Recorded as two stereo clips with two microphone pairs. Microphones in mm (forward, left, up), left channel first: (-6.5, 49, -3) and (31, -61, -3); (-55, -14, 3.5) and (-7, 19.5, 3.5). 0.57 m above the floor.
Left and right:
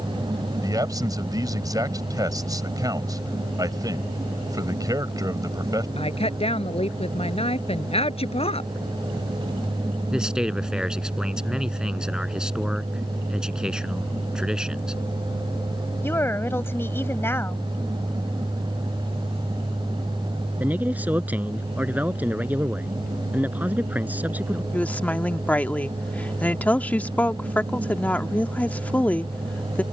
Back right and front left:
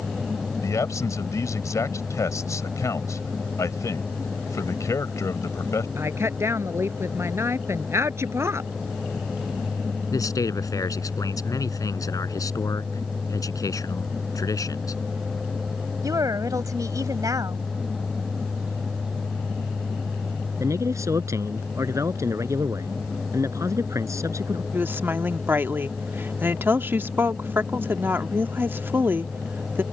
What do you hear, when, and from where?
0.6 s a man speaking: 125° right
6.0 s a woman speaking: 75° left
10.1 s a man speaking: 155° right
16.0 s a woman speaking: 40° left
20.6 s a man speaking: 5° left
24.7 s a woman speaking: 40° left